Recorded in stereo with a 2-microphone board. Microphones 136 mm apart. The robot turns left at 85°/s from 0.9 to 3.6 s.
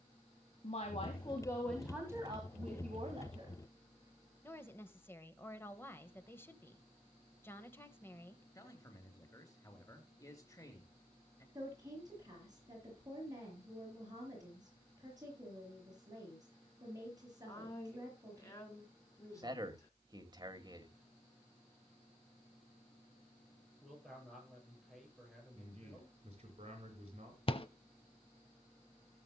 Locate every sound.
0.6 s a woman speaking: 75° left, 2.5 m; by 3.5 s 150° right, 2.5 m
4.4 s a woman speaking: 15° left (ahead or behind), 1.4 m
8.6 s a man speaking: 25° left (ahead or behind), 3.5 m
11.6 s a woman speaking: 25° right (ahead or behind), 8.5 m
17.5 s a woman speaking: 25° left (ahead or behind), 4.5 m
19.4 s a man speaking: 30° right (ahead or behind), 1.6 m
23.8 s a man speaking: centre (ahead or behind), 7 m
25.6 s a man speaking: 45° right (ahead or behind), 4 m
27.5 s a rattle: 45° left (ahead or behind), 0.9 m